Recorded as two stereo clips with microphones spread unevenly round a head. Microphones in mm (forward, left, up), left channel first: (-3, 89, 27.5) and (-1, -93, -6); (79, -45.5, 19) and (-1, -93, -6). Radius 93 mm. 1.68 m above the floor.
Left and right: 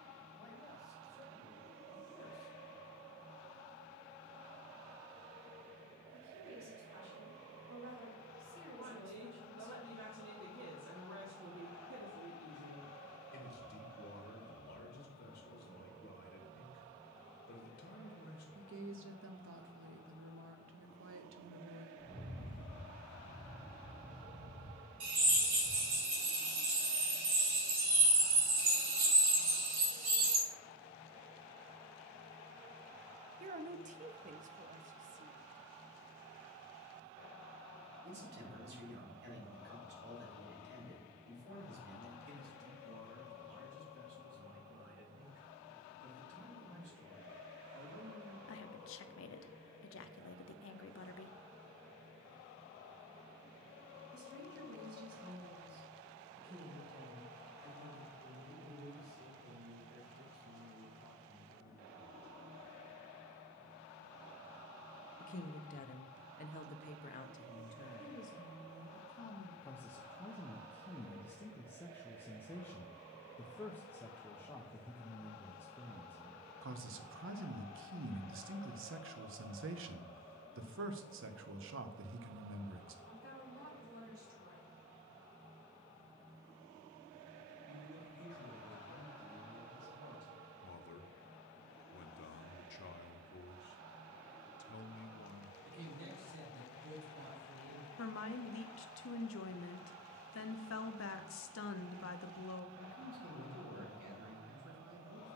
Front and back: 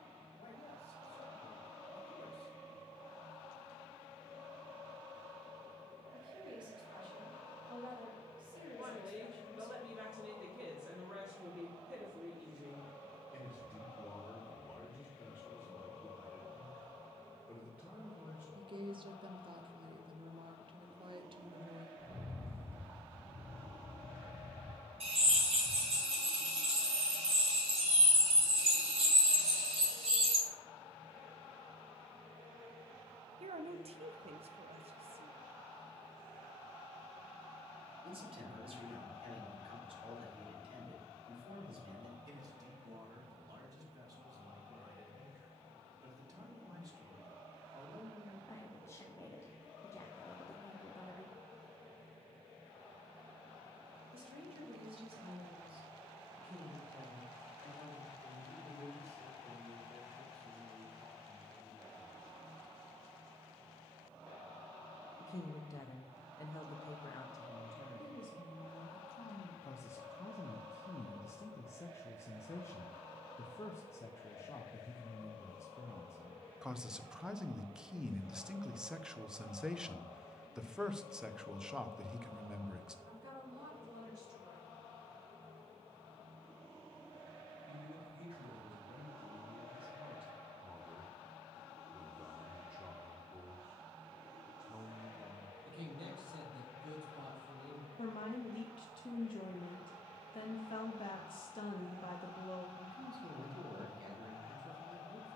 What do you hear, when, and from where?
0.3 s a man speaking: 15° left, 1.7 m
6.1 s a woman speaking: 115° right, 2.5 m
8.8 s a woman speaking: 90° right, 2 m
13.3 s a man speaking: 100° left, 1.0 m
18.6 s a woman speaking: 115° right, 0.8 m
22.0 s a rattle: 80° right, 1.5 m
25.0 s a drill: 140° right, 3 m
33.4 s a woman speaking: 140° right, 0.6 m
38.0 s a man speaking: 125° right, 2 m
42.2 s a man speaking: 95° right, 2.5 m
48.5 s a woman speaking: 100° left, 0.6 m
54.1 s a woman speaking: 130° right, 2.5 m
56.4 s a woman speaking: 125° right, 3 m
58.2 s a man speaking: 95° right, 2.5 m
65.2 s a woman speaking: 65° left, 0.6 m
68.0 s a woman speaking: 25° left, 0.9 m
69.6 s a man speaking: 30° left, 0.5 m
76.6 s a man speaking: 65° right, 0.7 m
83.0 s a woman speaking: 110° right, 3.5 m
87.7 s a man speaking: 135° right, 3.5 m
90.6 s a man speaking: 125° left, 0.5 m
95.7 s a man speaking: 115° right, 2.5 m
98.0 s a woman speaking: 85° left, 0.6 m
102.8 s a man speaking: 105° right, 1.8 m